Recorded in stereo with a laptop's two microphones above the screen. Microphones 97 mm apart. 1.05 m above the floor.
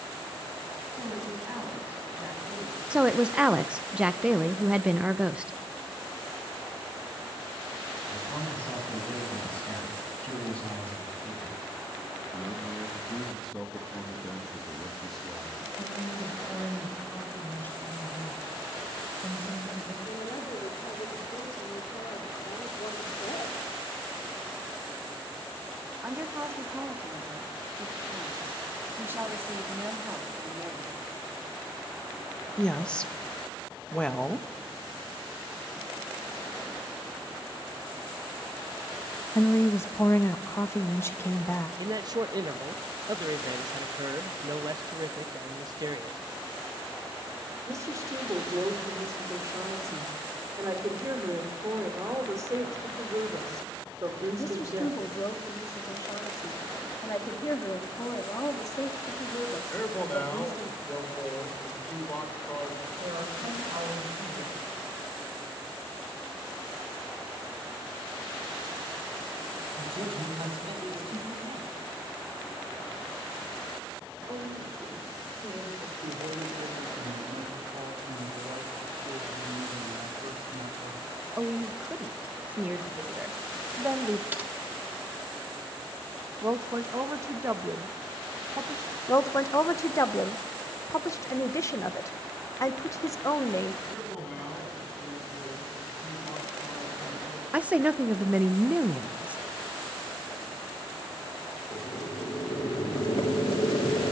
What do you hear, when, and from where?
0.9 s a woman speaking: 20° right (ahead or behind), 9 m
2.9 s a woman speaking: 10° right (ahead or behind), 0.5 m
8.1 s a man speaking: 15° left (ahead or behind), 8.5 m
12.3 s a man speaking: 5° left (ahead or behind), 1.2 m
15.8 s a woman speaking: 20° left (ahead or behind), 4.5 m
20.0 s a woman speaking: 55° left (ahead or behind), 3 m
26.0 s a woman speaking: 25° right (ahead or behind), 1.5 m
32.6 s a woman speaking: 10° left (ahead or behind), 0.7 m
39.4 s a woman speaking: 25° left (ahead or behind), 1.0 m
41.8 s a man speaking: 45° right (ahead or behind), 0.9 m
47.7 s a woman speaking: 35° right (ahead or behind), 4 m
54.4 s a woman speaking: 40° left (ahead or behind), 1.6 m
59.7 s a man speaking: 20° left (ahead or behind), 3 m
63.0 s a woman speaking: 70° right (ahead or behind), 5 m
69.8 s a man speaking: 70° right (ahead or behind), 6.5 m
74.3 s a woman speaking: 30° right (ahead or behind), 5 m
76.0 s a man speaking: 80° right, 3.5 m
81.4 s a woman speaking: 15° right (ahead or behind), 1.1 m
84.3 s typing on a keyboard: 20° right (ahead or behind), 1.4 m
86.4 s a woman speaking: 30° right (ahead or behind), 0.9 m
89.1 s a woman speaking: 30° left (ahead or behind), 0.9 m
93.8 s a man speaking: 15° left (ahead or behind), 8 m
97.5 s a woman speaking: 15° right (ahead or behind), 0.6 m
101.7 s boiling: 70° left (ahead or behind), 2.5 m